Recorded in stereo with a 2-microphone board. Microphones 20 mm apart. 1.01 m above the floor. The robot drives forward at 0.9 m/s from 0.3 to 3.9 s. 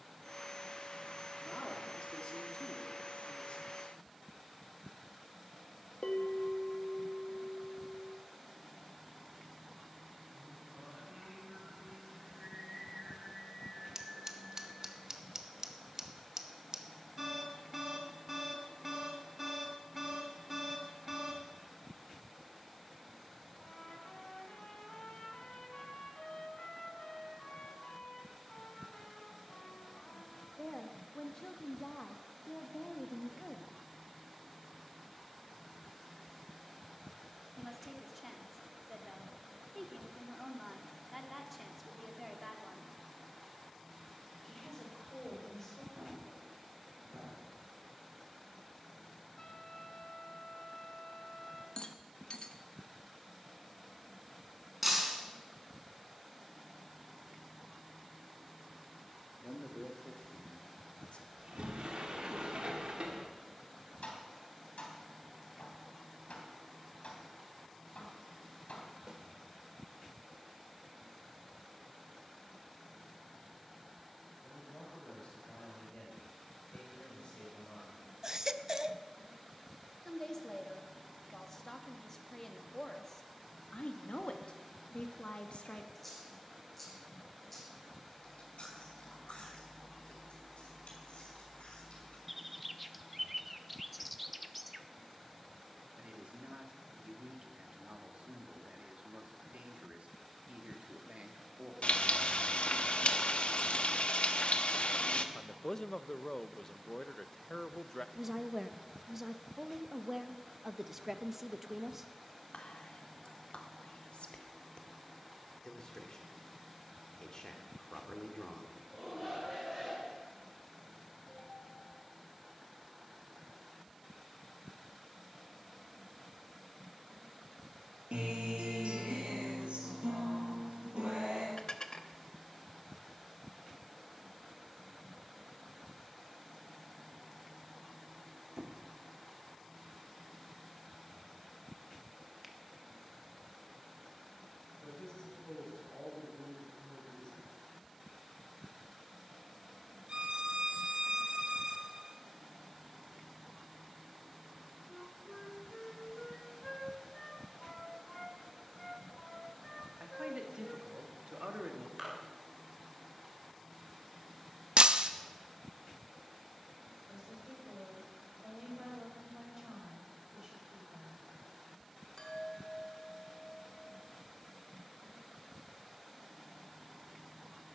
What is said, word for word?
There, when children die, they are buried in the earth. You must take this chance, said Belle, thinking in her own mind that that chance would be a very bad one. He has a cold and sore. Then the baleful scene. When the dwarf arose to die on the getting, Fate grinned save one arm. Some days later, while stalking his prey in the forest, I know it, replied Striped. But it is not the unique and novel symbol that is most dangerous either to a bank or... On the bosom of the robe was embroidered a terrible dra- Was I aware, was I fully aware of the discrepancy between us? I've always been thinking. Illustration. A shaft properly drawn. But this is opposed to all the rules of human reason. I find it difficult to utter in words. Just as before, only by luck and by charm could she keep him.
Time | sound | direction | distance
1.4 | a man speaking | 50° left (ahead or behind) | 3 m
6.0 | a bell | 65° left (ahead or behind) | 1.3 m
10.3 | singing | 20° right (ahead or behind) | 8.5 m
13.9 | scissors | 30° right (ahead or behind) | 1.3 m
17.2 | an alarm | 15° right (ahead or behind) | 2.5 m
23.6 | a trumpet | 75° left (ahead or behind) | 4.5 m
30.6 | a woman speaking | 40° left (ahead or behind) | 1.0 m
37.6 | a woman speaking | centre (ahead or behind) | 2 m
44.4 | a woman speaking | 20° left (ahead or behind) | 5.5 m
45.9 | an explosion | 85° right | 5.5 m
49.4 | a trumpet | 40° left (ahead or behind) | 2 m
51.8 | a rattle | 45° left (ahead or behind) | 1.0 m
54.8 | breaking glass | 10° right (ahead or behind) | 4 m
59.4 | a man speaking | 70° left (ahead or behind) | 1.9 m
61.4 | a sliding door | 60° right (ahead or behind) | 2.5 m
64.0 | tapping | 75° left (ahead or behind) | 3.5 m
69.1 | a snare drum | 30° right (ahead or behind) | 1.7 m
74.4 | a man speaking | 70° left (ahead or behind) | 5.5 m
78.2 | a baby crying | 30° right (ahead or behind) | 0.6 m
80.0 | a woman speaking | 20° left (ahead or behind) | 1.9 m
83.7 | a woman speaking | 70° left (ahead or behind) | 1.7 m
86.0 | a dropped coin | 10° left (ahead or behind) | 7.5 m
88.1 | chewing | 70° left (ahead or behind) | 6 m
92.3 | a bird | centre (ahead or behind) | 0.6 m
96.0 | a man speaking | 75° right (ahead or behind) | 2.5 m
101.8 | frying | 85° left | 1.1 m
105.3 | a man speaking | 25° left (ahead or behind) | 0.6 m
108.2 | a woman speaking | 15° right (ahead or behind) | 1.0 m
112.5 | whispering | 75° left (ahead or behind) | 2 m
115.6 | a man speaking | 35° left (ahead or behind) | 2.5 m
118.9 | a shout | 20° right (ahead or behind) | 5 m
121.3 | a ringtone | 35° left (ahead or behind) | 7 m
128.1 | a guitar | 70° right (ahead or behind) | 4 m
131.6 | dishes clattering | 40° left (ahead or behind) | 0.9 m
138.6 | a squeak | 40° right (ahead or behind) | 0.9 m
142.4 | a finger snap | 10° right (ahead or behind) | 1.4 m
144.8 | a man speaking | 45° left (ahead or behind) | 6.5 m
150.1 | a violin | 55° right (ahead or behind) | 1.4 m
154.9 | a flute | 10° left (ahead or behind) | 2.5 m
160.0 | a man speaking | 60° right (ahead or behind) | 2.5 m
162.0 | a splash | 15° right (ahead or behind) | 4.5 m
164.8 | breaking glass | 55° right (ahead or behind) | 0.7 m
167.1 | a woman speaking | 25° right (ahead or behind) | 5.5 m
172.2 | a chime | 45° left (ahead or behind) | 2.5 m